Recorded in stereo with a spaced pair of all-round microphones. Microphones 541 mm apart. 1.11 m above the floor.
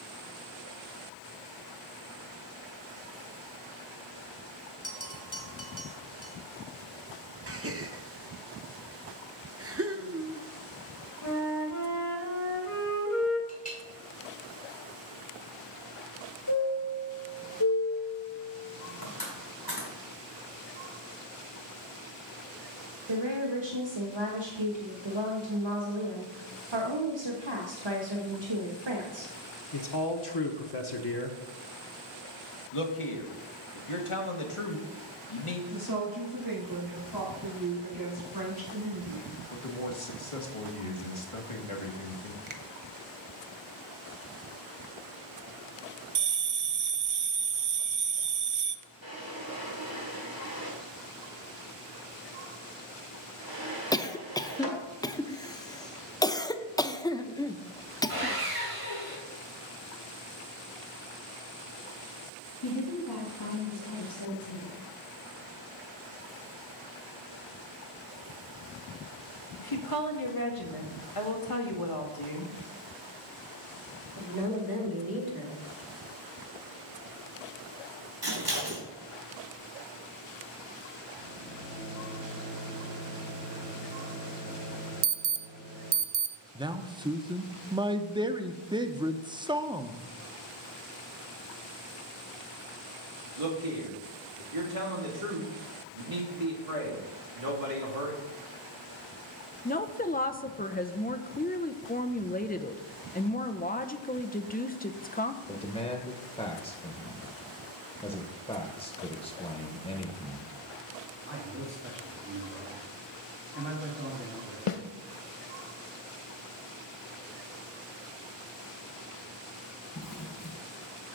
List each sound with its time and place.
4.8 s a bell: 35° left (ahead or behind), 1.2 m
7.5 s a gasp: 25° right (ahead or behind), 0.7 m
11.2 s a flute: 35° left (ahead or behind), 1.3 m
13.5 s a clink: 15° left (ahead or behind), 2 m
16.5 s a chime: 40° left (ahead or behind), 2.5 m
23.1 s a woman speaking: 55° right (ahead or behind), 1.1 m
29.7 s a man speaking: 45° left (ahead or behind), 0.8 m
32.7 s a man speaking: 65° left (ahead or behind), 1.4 m
35.7 s a woman speaking: 40° right (ahead or behind), 5 m
39.5 s a man speaking: 75° left (ahead or behind), 1.6 m
42.5 s a finger snap: 60° right (ahead or behind), 0.8 m
46.1 s a bell: 65° right (ahead or behind), 0.5 m
49.0 s a drawer: 40° right (ahead or behind), 2.0 m
53.9 s a cough: 10° left (ahead or behind), 0.5 m
58.1 s sawing: 70° right (ahead or behind), 4 m
62.6 s a woman speaking: 45° left (ahead or behind), 1.9 m
69.6 s a woman speaking: 70° left (ahead or behind), 2.0 m
74.2 s a woman speaking: 40° right (ahead or behind), 2.5 m
78.2 s scissors: 45° right (ahead or behind), 3.5 m
81.2 s a microwave: 65° left (ahead or behind), 3 m
85.0 s an alarm: 70° right (ahead or behind), 0.5 m
86.5 s a man speaking: 10° right (ahead or behind), 0.5 m
93.4 s a man speaking: 80° right, 2.5 m
99.7 s a woman speaking: 15° left (ahead or behind), 0.5 m
105.5 s a man speaking: 10° left (ahead or behind), 0.8 m
111.3 s a man speaking: 20° right (ahead or behind), 1.6 m
114.7 s a snare drum: 70° left (ahead or behind), 0.7 m
120.0 s writing: 30° left (ahead or behind), 4.5 m